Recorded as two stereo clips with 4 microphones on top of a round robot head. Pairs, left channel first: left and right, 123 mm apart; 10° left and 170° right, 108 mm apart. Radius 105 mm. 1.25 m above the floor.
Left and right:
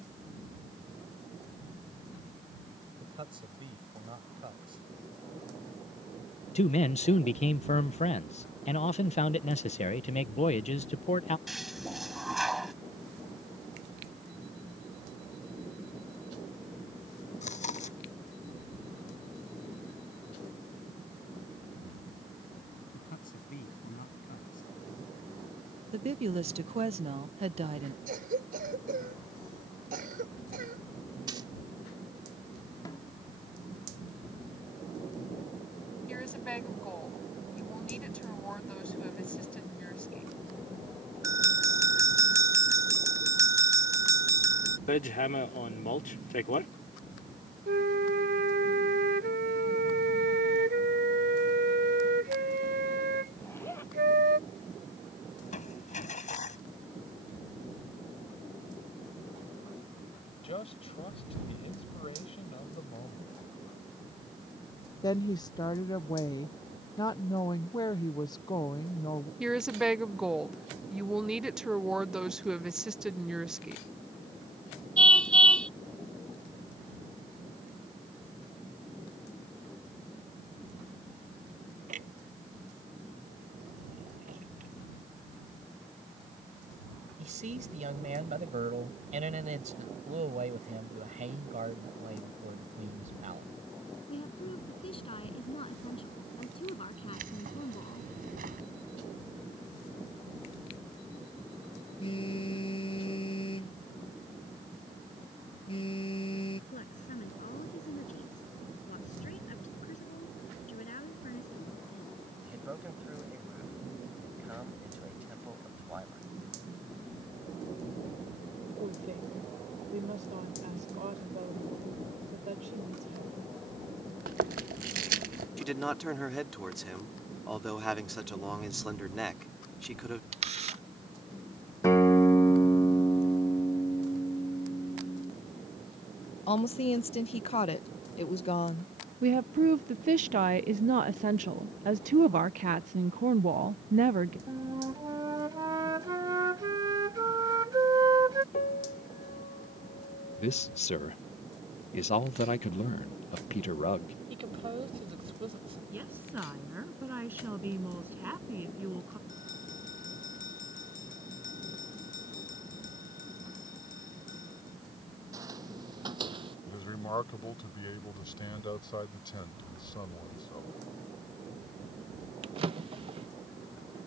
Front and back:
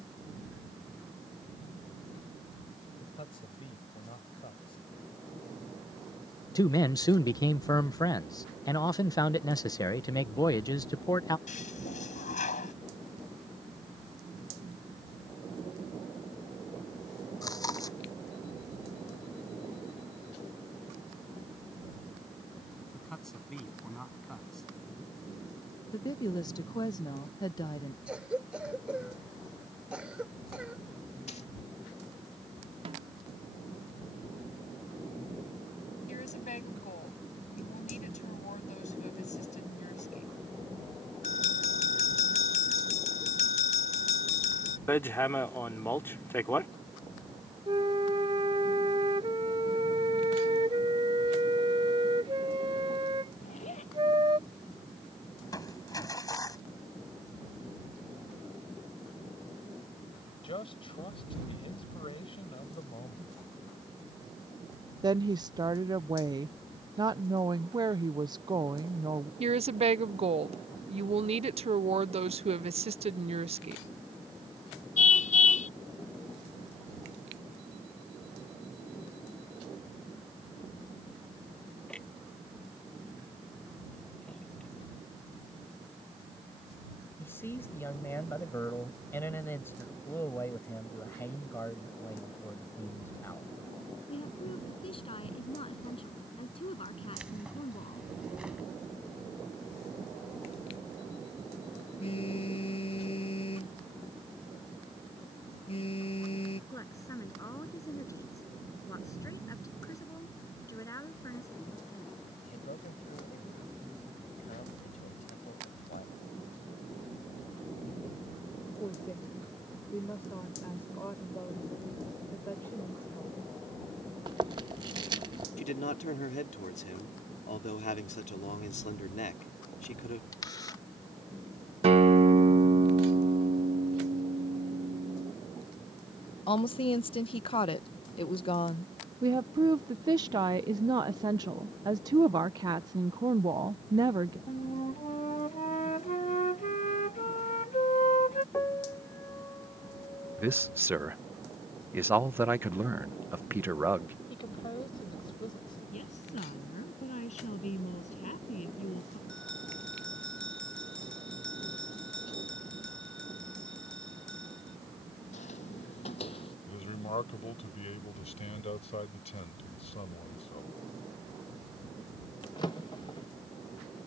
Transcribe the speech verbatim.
Two men soon became firm friends, and often found it necessary to make voyages to Port Al- Cuts of beef were not cuts. The Bibulus de Quesnel had died in... Here is a bag of gold. You will need it to reward those who have assisted in your escape. Sledgehammer on mulch. Take away. Just trust the inspiration of the moment. Then he started away, not knowing where he was going, nor... Here is a bag of gold. You will need it to reward those who have assisted in your escape. He seized the young man by the girdle, and in an instant flew away with him to a hanging garden that lay before the queen's palace. We have proved the fish diet is not essential, as two of our cats in Cornwall. Gluck summoned all of his energies, walked straight up to the crucible, drew it out of the furnace, and he had broken through a roof and come into a temple of twilight. Poor thing, we must not ask aught about her, but that she needs help. She did not turn her head towards him, although having such a long and slender neck, she could have... Almost the instant he caught it, it was gone. We have proved the fish diet is not essential, as two of our cats in Cornwall never get... This, sir, is all that I could learn of Peter Rugg. He composed his exquisite... Yes, sire, but I shall be most happy if you will come... It is remarkable to be able to stand outside the tent and sun oneself.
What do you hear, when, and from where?
3.0 s a man speaking: 45° right
6.5 s a man speaking: 65° left
11.5 s a toilet flushing: 5° right
17.4 s chewing: 65° left
22.9 s a man speaking: 95° left
25.9 s a woman speaking: 50° right
28.1 s a cough: 90° right
31.3 s a dropped coin: 40° right
32.9 s a snare drum: 155° left
36.1 s a woman speaking: 10° left
41.2 s a bell: 25° right
44.9 s hammering: 80° left
47.7 s a flute: 110° right
53.4 s a zipper: 20° left
55.4 s crushing: 65° left
60.4 s a man speaking: 50° left
65.0 s a woman speaking: 140° left
69.4 s a woman speaking: 175° right
75.0 s a car horn: 5° left
81.9 s a clunk: 75° right
87.2 s a man speaking: 65° right
94.1 s a woman speaking: 45° left
97.1 s keys jangling: 90° right
102.0 s a phone buzzing: 45° left
106.7 s a woman speaking: 70° left
112.4 s a man speaking: 15° right
118.8 s a woman speaking: 65° right
124.3 s chewing: 110° right
125.6 s a man speaking: straight ahead
130.3 s a camera shutter: 55° right
131.8 s a guitar: 160° left
136.5 s a woman speaking: 50° left
139.2 s a woman speaking: 115° right
144.5 s a flute: 40° right
148.5 s a piano: 75° left
150.4 s a man speaking: 120° left
154.3 s a woman speaking: 45° right
155.9 s a woman speaking: 15° right
159.3 s a bell: 90° left
165.3 s footsteps: 30° right; by 166.6 s 45° right
166.7 s a man speaking: 35° left
172.4 s a drawer: 55° right